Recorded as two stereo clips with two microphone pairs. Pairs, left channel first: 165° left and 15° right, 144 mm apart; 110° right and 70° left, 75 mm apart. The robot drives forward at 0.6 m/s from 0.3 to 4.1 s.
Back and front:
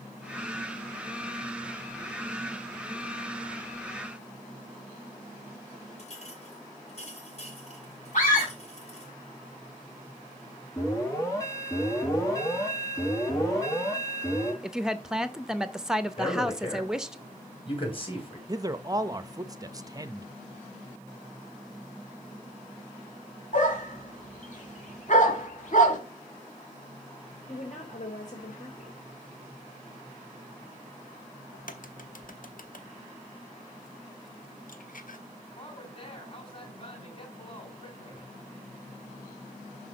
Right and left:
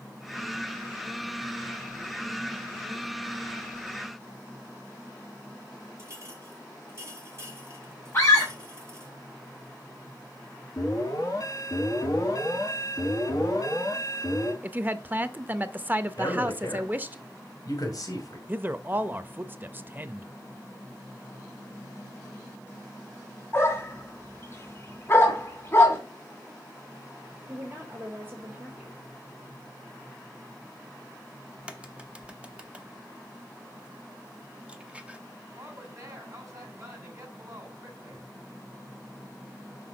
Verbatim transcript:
If you had planted them at the side of the Hello house there. As I wished, you can see free. Hither all our footsteps tend. You would not otherwise have been happy.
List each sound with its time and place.
6.0 s a clink: 125° left, 1.9 m
8.1 s a scream: 165° right, 3 m
10.8 s an alarm: 130° right, 2.5 m
14.6 s a woman speaking: 65° left, 0.5 m
16.2 s a man speaking: 145° right, 3 m
18.5 s a man speaking: 30° left, 0.5 m
23.5 s a dog barking: 165° right, 1.8 m
27.5 s a woman speaking: 130° left, 2.5 m
31.5 s a crack: 145° left, 0.8 m
35.5 s a woman speaking: 115° left, 3.5 m